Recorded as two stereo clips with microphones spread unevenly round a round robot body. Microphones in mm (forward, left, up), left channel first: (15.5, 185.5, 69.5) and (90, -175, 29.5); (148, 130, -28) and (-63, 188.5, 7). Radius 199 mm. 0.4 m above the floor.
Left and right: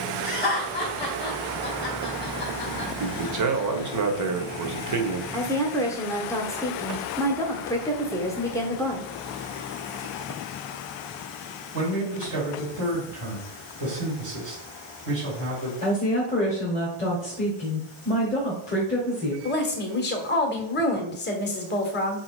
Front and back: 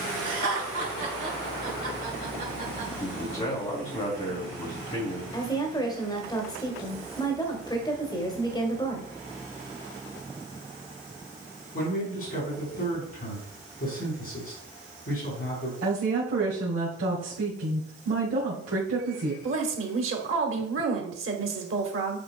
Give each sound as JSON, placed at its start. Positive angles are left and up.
{"t": 0.2, "sound": "laughter", "azimuth_deg": 170, "distance_m": 2.5}
{"t": 3.0, "sound": "a man speaking", "azimuth_deg": -70, "distance_m": 1.4}
{"t": 5.3, "sound": "a woman speaking", "azimuth_deg": 15, "distance_m": 1.2}
{"t": 11.7, "sound": "a man speaking", "azimuth_deg": -45, "distance_m": 3.5}
{"t": 15.8, "sound": "a woman speaking", "azimuth_deg": 175, "distance_m": 1.9}
{"t": 19.4, "sound": "a woman speaking", "azimuth_deg": 165, "distance_m": 1.4}